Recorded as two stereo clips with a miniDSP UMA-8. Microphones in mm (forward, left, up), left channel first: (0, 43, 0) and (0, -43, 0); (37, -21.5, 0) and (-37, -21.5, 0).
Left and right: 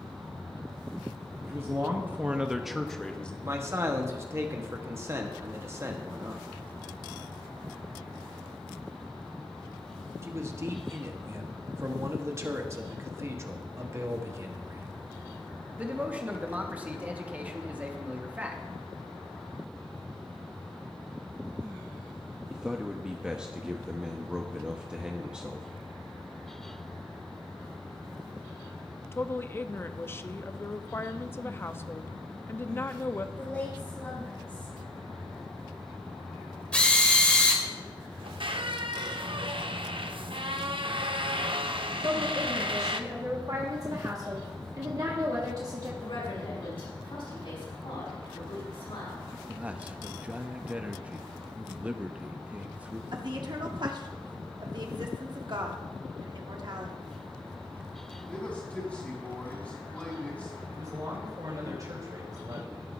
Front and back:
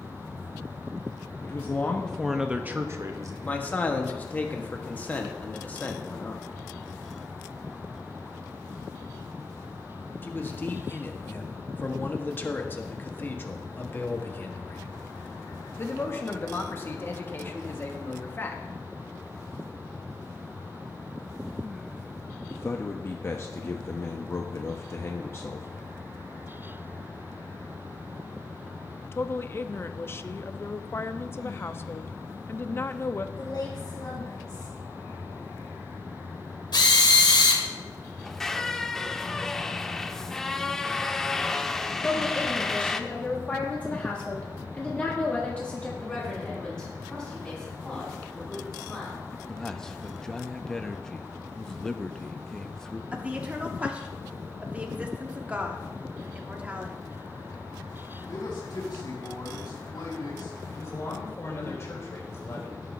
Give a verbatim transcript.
It was long before another church raid was... My silence was taken for consent, and the descent went on. He was deep in it when, from one of the turrets of the cathedral, a bell began to ring. The devotion of democracy to education is a familiar fact. He thought it would be best to give the men rope enough to hang himself. Totally ignorant was she of the requirements of a household, and did not know what late slumbers. Totally ignorant was she of the requirements of a household, and did not know whether to subject the Reverend Edmund to frosty face of pause or a smile. Alas, with giant energy, with liberty came through. Of the eternal question of the existence of God and immortality. Give us tipsy boys, play this. It was long before another church raid was levied.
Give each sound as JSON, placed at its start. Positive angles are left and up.
{"t": 1.4, "sound": "a man speaking", "azimuth_deg": -40, "distance_m": 1.3}
{"t": 3.5, "sound": "a man speaking", "azimuth_deg": -55, "distance_m": 1.2}
{"t": 10.2, "sound": "a man speaking", "azimuth_deg": -50, "distance_m": 1.2}
{"t": 15.8, "sound": "a man speaking", "azimuth_deg": -30, "distance_m": 1.3}
{"t": 22.5, "sound": "a man speaking", "azimuth_deg": -20, "distance_m": 0.7}
{"t": 29.1, "sound": "a woman speaking", "azimuth_deg": 40, "distance_m": 0.5}
{"t": 33.4, "sound": "a woman speaking", "azimuth_deg": 35, "distance_m": 3.0}
{"t": 36.7, "sound": "a drill", "azimuth_deg": 15, "distance_m": 1.6}
{"t": 38.2, "sound": "a squeak", "azimuth_deg": -85, "distance_m": 0.6}
{"t": 42.0, "sound": "a woman speaking", "azimuth_deg": -65, "distance_m": 1.5}
{"t": 46.0, "sound": "a woman speaking", "azimuth_deg": 80, "distance_m": 6.5}
{"t": 49.3, "sound": "a man speaking", "azimuth_deg": -60, "distance_m": 0.7}
{"t": 53.1, "sound": "a woman speaking", "azimuth_deg": -110, "distance_m": 1.4}
{"t": 58.3, "sound": "a man speaking", "azimuth_deg": 15, "distance_m": 4.5}
{"t": 60.7, "sound": "a man speaking", "azimuth_deg": -50, "distance_m": 3.5}